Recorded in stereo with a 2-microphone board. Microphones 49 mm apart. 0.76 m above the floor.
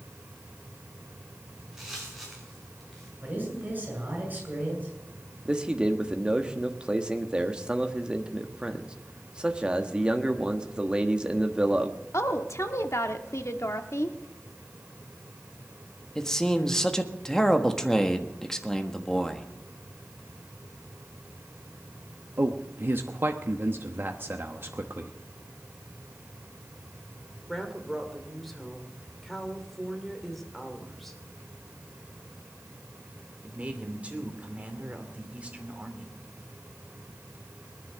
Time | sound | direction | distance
1.6 | footsteps | 5° right (ahead or behind) | 5.5 m
3.2 | a man speaking | 30° right (ahead or behind) | 8 m
5.5 | a man speaking | 20° right (ahead or behind) | 1.2 m
12.1 | a woman speaking | 70° left (ahead or behind) | 1.3 m
16.1 | a man speaking | 10° left (ahead or behind) | 1.3 m
22.4 | a man speaking | 45° right (ahead or behind) | 0.9 m
27.5 | a woman speaking | 5° left (ahead or behind) | 2.5 m
33.4 | a man speaking | 25° right (ahead or behind) | 2.5 m